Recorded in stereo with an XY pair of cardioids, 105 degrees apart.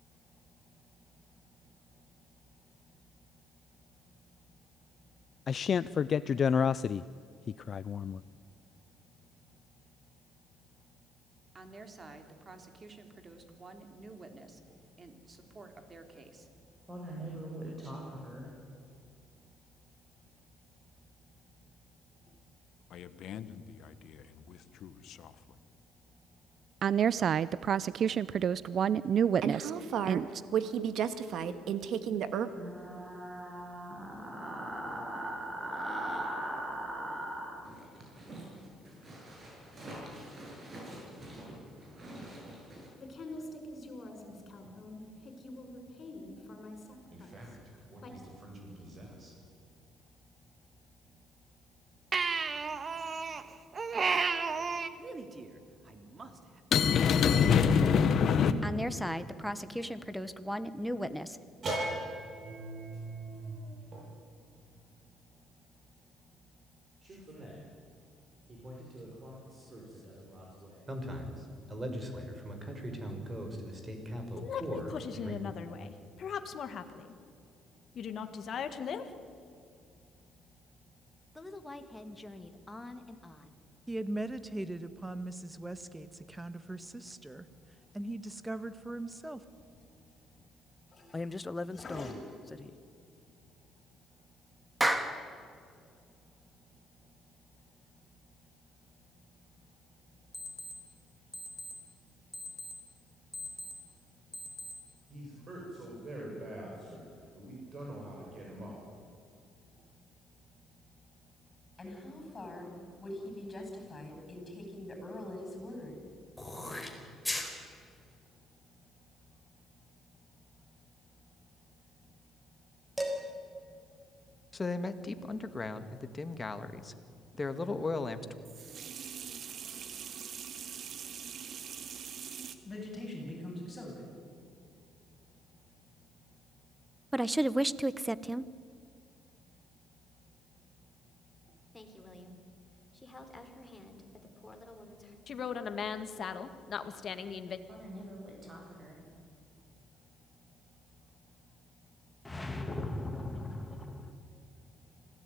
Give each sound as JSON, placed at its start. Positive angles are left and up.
{"t": 5.5, "sound": "a man speaking", "azimuth_deg": 45, "distance_m": 0.5}
{"t": 11.6, "sound": "a woman speaking", "azimuth_deg": -30, "distance_m": 3.5}
{"t": 16.9, "sound": "a woman speaking", "azimuth_deg": -25, "distance_m": 7.0}
{"t": 22.9, "sound": "a man speaking", "azimuth_deg": 65, "distance_m": 1.4}
{"t": 26.8, "sound": "a woman speaking", "azimuth_deg": -55, "distance_m": 0.5}
{"t": 29.4, "sound": "a woman speaking", "azimuth_deg": -70, "distance_m": 1.9}
{"t": 32.6, "sound": "frying", "azimuth_deg": -25, "distance_m": 7.5}
{"t": 37.6, "sound": "a zipper", "azimuth_deg": -35, "distance_m": 9.0}
{"t": 43.0, "sound": "a woman speaking", "azimuth_deg": 40, "distance_m": 6.0}
{"t": 47.1, "sound": "a man speaking", "azimuth_deg": -40, "distance_m": 9.5}
{"t": 52.1, "sound": "a baby crying", "azimuth_deg": -35, "distance_m": 1.4}
{"t": 55.0, "sound": "a man speaking", "azimuth_deg": -35, "distance_m": 3.0}
{"t": 56.7, "sound": "a bell", "azimuth_deg": 55, "distance_m": 1.5}
{"t": 58.6, "sound": "a woman speaking", "azimuth_deg": 0, "distance_m": 1.2}
{"t": 61.6, "sound": "a bell", "azimuth_deg": -45, "distance_m": 9.0}
{"t": 67.0, "sound": "a man speaking", "azimuth_deg": -35, "distance_m": 6.0}
{"t": 70.9, "sound": "a man speaking", "azimuth_deg": -25, "distance_m": 6.0}
{"t": 74.4, "sound": "a woman speaking", "azimuth_deg": 50, "distance_m": 1.9}
{"t": 81.3, "sound": "a woman speaking", "azimuth_deg": 10, "distance_m": 2.0}
{"t": 83.9, "sound": "a woman speaking", "azimuth_deg": -10, "distance_m": 1.5}
{"t": 89.6, "sound": "a toilet flushing", "azimuth_deg": 35, "distance_m": 6.0}
{"t": 91.1, "sound": "a man speaking", "azimuth_deg": 20, "distance_m": 0.8}
{"t": 94.8, "sound": "a clap", "azimuth_deg": -10, "distance_m": 2.5}
{"t": 100.3, "sound": "an alarm clock", "azimuth_deg": 20, "distance_m": 3.0}
{"t": 105.1, "sound": "a man speaking", "azimuth_deg": -40, "distance_m": 6.0}
{"t": 111.8, "sound": "a woman speaking", "azimuth_deg": 25, "distance_m": 10.0}
{"t": 116.4, "sound": "throat clearing", "azimuth_deg": 5, "distance_m": 4.5}
{"t": 123.0, "sound": "dishes clattering", "azimuth_deg": -15, "distance_m": 5.0}
{"t": 124.5, "sound": "a man speaking", "azimuth_deg": 25, "distance_m": 1.9}
{"t": 128.4, "sound": "a running tap", "azimuth_deg": -55, "distance_m": 1.9}
{"t": 132.7, "sound": "a man speaking", "azimuth_deg": 15, "distance_m": 9.0}
{"t": 137.1, "sound": "a woman speaking", "azimuth_deg": -10, "distance_m": 0.9}
{"t": 141.7, "sound": "a woman speaking", "azimuth_deg": 10, "distance_m": 4.5}
{"t": 145.3, "sound": "a woman speaking", "azimuth_deg": 45, "distance_m": 2.0}
{"t": 147.7, "sound": "a woman speaking", "azimuth_deg": -35, "distance_m": 9.0}
{"t": 152.2, "sound": "a whoosh", "azimuth_deg": 10, "distance_m": 2.5}